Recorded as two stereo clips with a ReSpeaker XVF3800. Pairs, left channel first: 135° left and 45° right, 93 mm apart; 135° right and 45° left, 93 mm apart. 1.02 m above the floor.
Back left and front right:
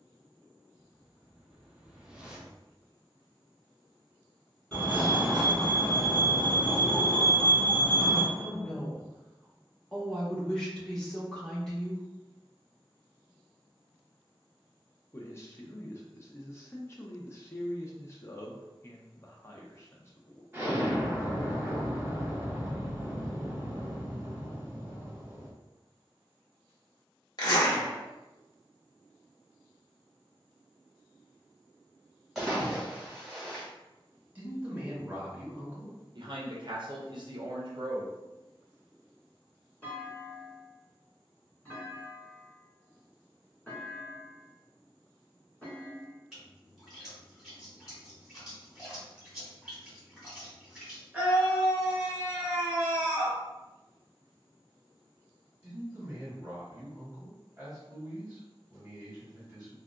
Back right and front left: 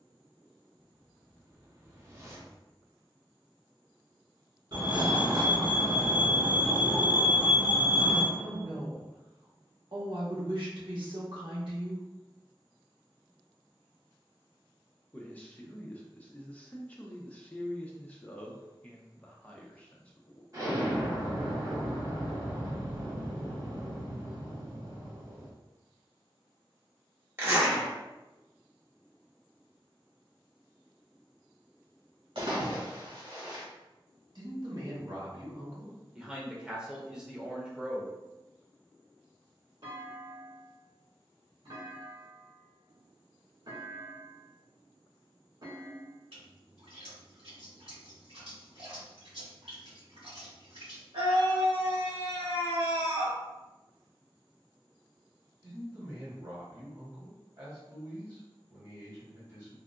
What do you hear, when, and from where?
0.8 s a whoosh: 25° left, 0.6 m
4.7 s a fire alarm: 50° left, 1.9 m
8.3 s a woman speaking: 55° left, 1.1 m
15.1 s a man speaking: 165° left, 0.5 m
20.5 s an explosion: 15° left, 1.1 m
27.4 s a zipper: 105° left, 1.2 m
32.4 s a splash: 45° left, 1.6 m
34.4 s a man speaking: 25° left, 1.1 m
36.1 s a man speaking: 35° right, 0.6 m
39.8 s a clunk: 65° left, 1.6 m
46.3 s a splash: 40° left, 1.8 m
51.1 s a scream: 35° left, 1.9 m
55.6 s a man speaking: 25° left, 1.2 m